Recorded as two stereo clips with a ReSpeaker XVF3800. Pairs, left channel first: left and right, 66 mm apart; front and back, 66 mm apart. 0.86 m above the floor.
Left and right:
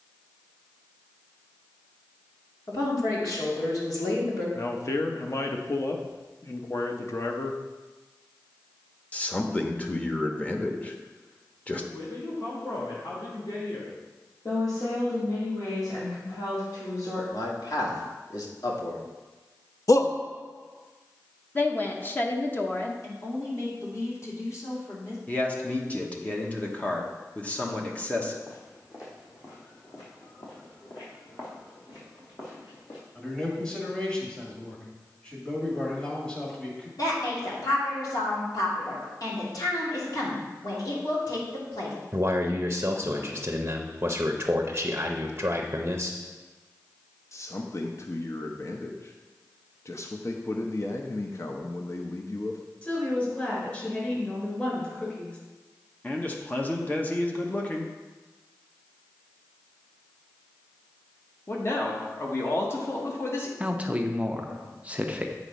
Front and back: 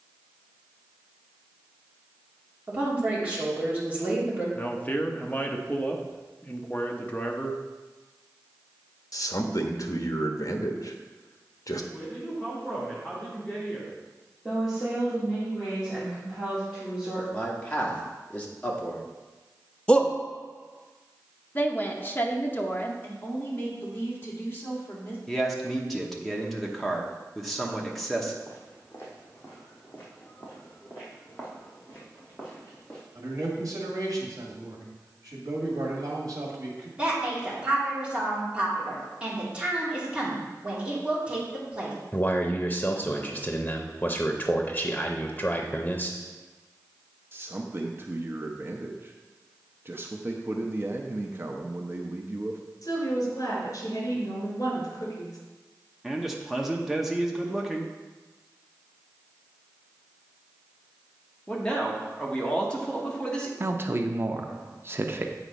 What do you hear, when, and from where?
2.7 s a woman speaking: 110° left, 2.5 m
4.5 s a man speaking: 60° left, 0.8 m
9.1 s a man speaking: 20° left, 0.9 m
11.9 s a man speaking: 70° left, 2.5 m
14.4 s a woman speaking: 90° left, 2.5 m
17.3 s a man speaking: 70° left, 1.5 m
19.9 s a shout: 70° left, 0.7 m
21.6 s a woman speaking: 45° left, 0.9 m
23.0 s a woman speaking: 55° left, 2.5 m
25.3 s a man speaking: 80° left, 1.0 m
28.5 s footsteps: 50° left, 2 m; by 33.0 s 70° left, 4 m
33.1 s a man speaking: 165° left, 1.8 m
37.0 s a woman speaking: 105° left, 2.5 m
42.1 s a man speaking: 55° right, 0.6 m
47.3 s a man speaking: 130° left, 0.7 m
52.8 s a woman speaking: 25° left, 3.5 m
56.0 s a man speaking: 100° left, 0.8 m
61.5 s a man speaking: 70° left, 1.2 m
63.6 s a man speaking: 150° right, 0.7 m